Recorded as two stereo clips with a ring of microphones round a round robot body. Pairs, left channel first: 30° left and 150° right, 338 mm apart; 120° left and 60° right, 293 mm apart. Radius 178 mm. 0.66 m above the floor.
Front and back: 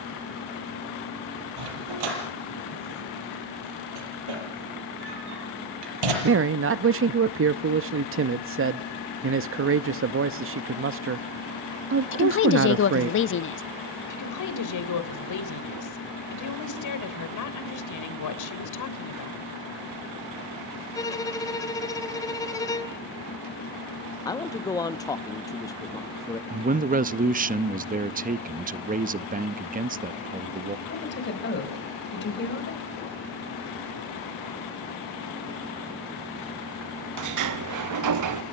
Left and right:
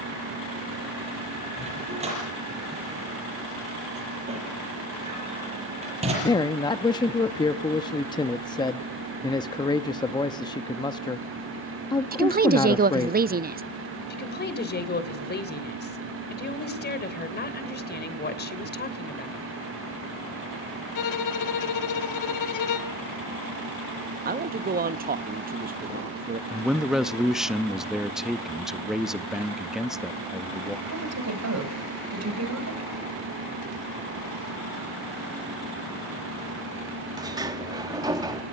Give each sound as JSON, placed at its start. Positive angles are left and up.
{"t": 1.6, "sound": "a dog barking", "azimuth_deg": -135, "distance_m": 7.5}
{"t": 6.2, "sound": "a man speaking", "azimuth_deg": -170, "distance_m": 0.6}
{"t": 12.1, "sound": "a woman speaking", "azimuth_deg": -10, "distance_m": 0.7}
{"t": 14.1, "sound": "a woman speaking", "azimuth_deg": 65, "distance_m": 3.0}
{"t": 20.9, "sound": "a violin", "azimuth_deg": 110, "distance_m": 2.5}
{"t": 24.2, "sound": "a man speaking", "azimuth_deg": -40, "distance_m": 0.6}
{"t": 26.5, "sound": "a man speaking", "azimuth_deg": -145, "distance_m": 0.6}
{"t": 30.9, "sound": "a woman speaking", "azimuth_deg": -30, "distance_m": 4.5}
{"t": 37.2, "sound": "a sliding door", "azimuth_deg": -135, "distance_m": 0.8}